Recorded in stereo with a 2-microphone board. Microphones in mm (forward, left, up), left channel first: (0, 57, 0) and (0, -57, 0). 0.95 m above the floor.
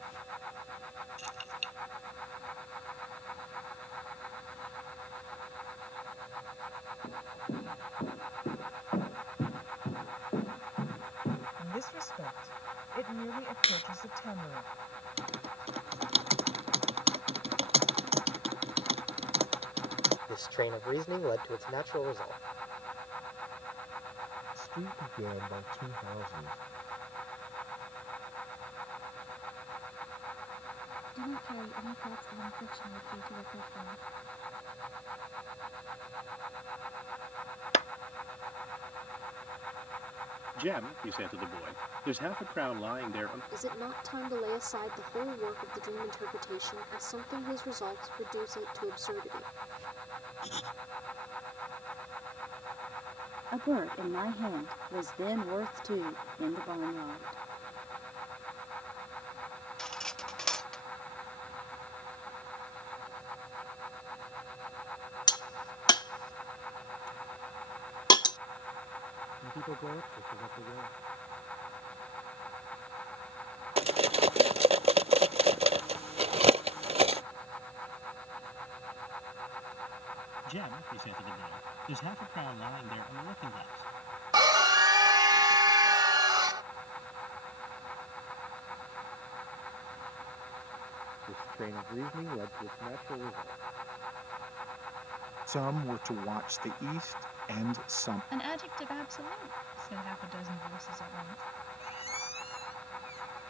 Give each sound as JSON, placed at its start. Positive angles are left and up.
{"t": 1.2, "sound": "keys jangling", "side_deg": -85}
{"t": 7.0, "sound": "footsteps", "side_deg": 80}
{"t": 11.6, "sound": "a woman speaking", "side_deg": 25}
{"t": 13.6, "sound": "a clap", "side_deg": 55}
{"t": 15.2, "sound": "writing", "side_deg": -65}
{"t": 20.3, "sound": "a man speaking", "side_deg": 40}
{"t": 24.6, "sound": "a man speaking", "side_deg": -80}
{"t": 31.1, "sound": "a woman speaking", "side_deg": 45}
{"t": 37.7, "sound": "a clap", "side_deg": 80}
{"t": 40.5, "sound": "a man speaking", "side_deg": -15}
{"t": 43.5, "sound": "a woman speaking", "side_deg": -35}
{"t": 50.4, "sound": "writing", "side_deg": 70}
{"t": 53.5, "sound": "a woman speaking", "side_deg": -35}
{"t": 59.8, "sound": "cutlery clinking", "side_deg": 5}
{"t": 65.3, "sound": "a crack", "side_deg": 40}
{"t": 69.4, "sound": "a man speaking", "side_deg": 50}
{"t": 73.8, "sound": "cutlery clinking", "side_deg": -60}
{"t": 80.5, "sound": "a man speaking", "side_deg": 85}
{"t": 84.3, "sound": "a scream", "side_deg": -35}
{"t": 91.3, "sound": "a man speaking", "side_deg": -20}
{"t": 95.5, "sound": "a man speaking", "side_deg": -25}
{"t": 98.3, "sound": "a woman speaking", "side_deg": 5}
{"t": 101.8, "sound": "a squeak", "side_deg": 60}